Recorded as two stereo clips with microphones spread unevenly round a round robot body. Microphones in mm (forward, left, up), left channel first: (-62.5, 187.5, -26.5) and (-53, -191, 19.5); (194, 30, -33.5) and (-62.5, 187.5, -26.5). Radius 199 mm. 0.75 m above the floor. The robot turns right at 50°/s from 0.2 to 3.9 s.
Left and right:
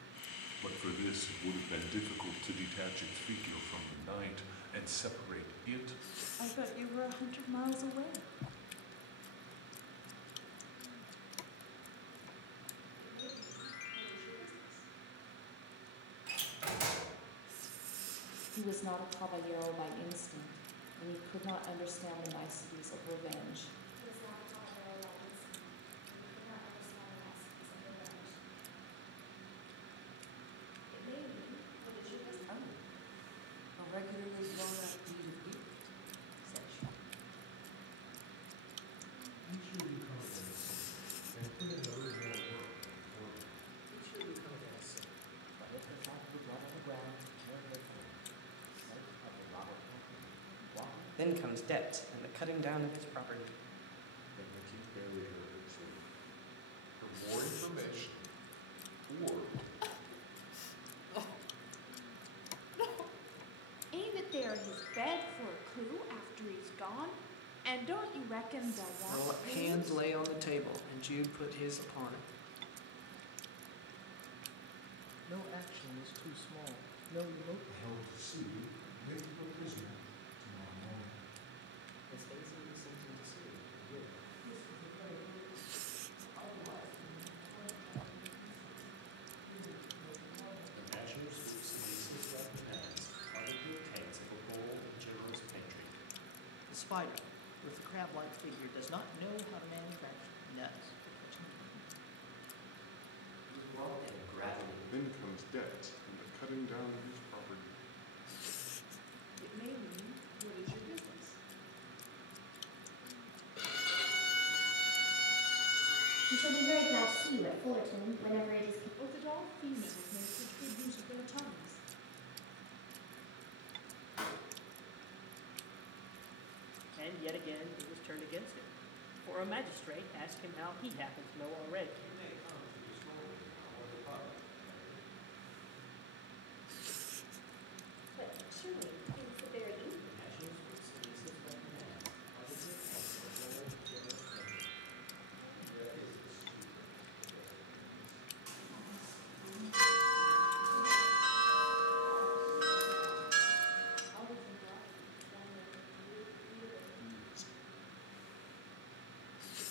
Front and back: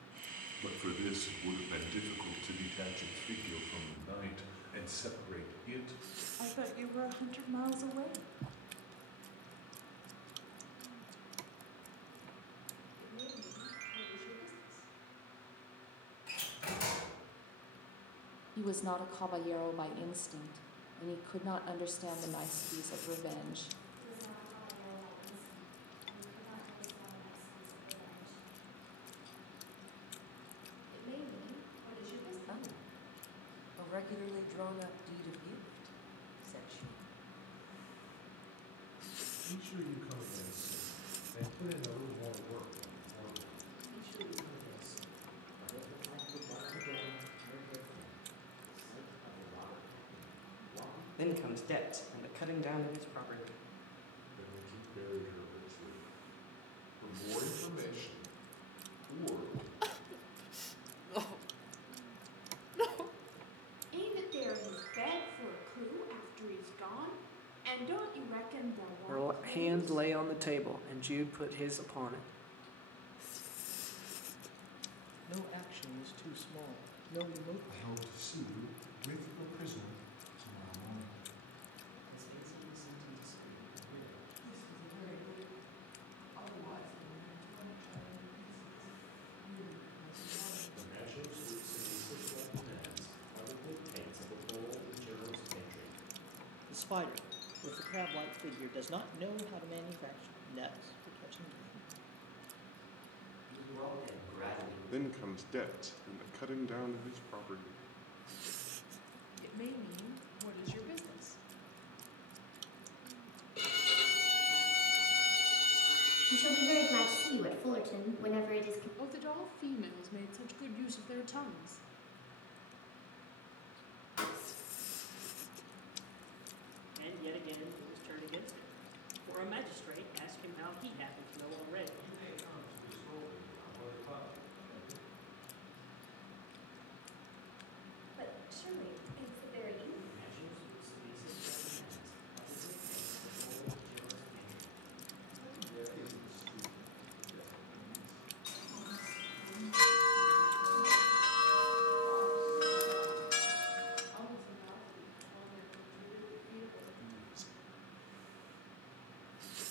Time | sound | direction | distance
0.6 | a man speaking | 100° left | 1.3 m
6.4 | a woman speaking | 130° left | 1.0 m
13.0 | a woman speaking | 60° right | 2.5 m
16.3 | a door slam | 85° right | 1.9 m
18.6 | a woman speaking | 35° left | 0.9 m
24.0 | a woman speaking | 155° right | 4 m
30.9 | a woman speaking | 60° right | 3.5 m
32.5 | a woman speaking | 40° right | 1.3 m
39.5 | a man speaking | 10° left | 2 m
43.9 | a man speaking | 175° right | 3 m
45.6 | a man speaking | 100° right | 1.5 m
51.2 | a man speaking | 65° right | 1.0 m
54.4 | a man speaking | 155° right | 1.7 m
57.0 | a man speaking | 80° right | 1.7 m
59.8 | crying | 60° left | 0.6 m
63.9 | a woman speaking | straight behind | 1.4 m
69.1 | a man speaking | 65° left | 0.7 m
75.3 | a man speaking | 10° right | 0.7 m
77.7 | a man speaking | 15° right | 3.5 m
82.1 | a man speaking | 175° right | 2.5 m
84.4 | a woman speaking | 60° right | 6 m
90.8 | a man speaking | 115° right | 1.8 m
96.7 | a man speaking | 80° left | 0.6 m
103.5 | a man speaking | 145° right | 5.5 m
104.9 | a man speaking | 55° left | 0.7 m
109.4 | a woman speaking | 15° right | 1.1 m
113.6 | a violin | 30° left | 1.8 m
116.3 | a woman speaking | 10° left | 4 m
119.0 | a woman speaking | 25° left | 1.2 m
124.2 | a pop | straight ahead | 3.5 m
127.0 | a man speaking | straight behind | 1.0 m
132.0 | a man speaking | 165° right | 5.5 m
138.2 | a woman speaking | 160° left | 1.9 m
140.0 | a man speaking | 135° right | 6 m
145.4 | a man speaking | 105° right | 5 m
148.5 | a chime | 30° right | 1.2 m
154.1 | a woman speaking | 10° right | 3.5 m
157.0 | a man speaking | 160° left | 1.8 m